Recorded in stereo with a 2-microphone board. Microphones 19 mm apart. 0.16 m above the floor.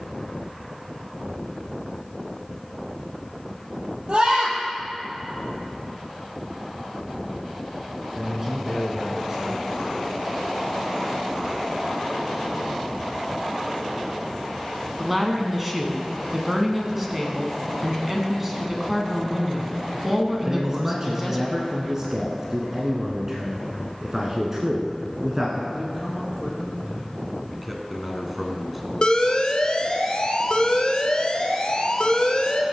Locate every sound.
4.1 s a scream: 55° right (ahead or behind), 4 m
8.2 s a man speaking: 20° right (ahead or behind), 2.0 m
15.0 s a woman speaking: 15° right (ahead or behind), 1.7 m
20.4 s a man speaking: 25° right (ahead or behind), 1.4 m
25.7 s a man speaking: centre (ahead or behind), 4.5 m
27.5 s a man speaking: 5° right (ahead or behind), 1.5 m
29.0 s an alarm: 45° left (ahead or behind), 1.2 m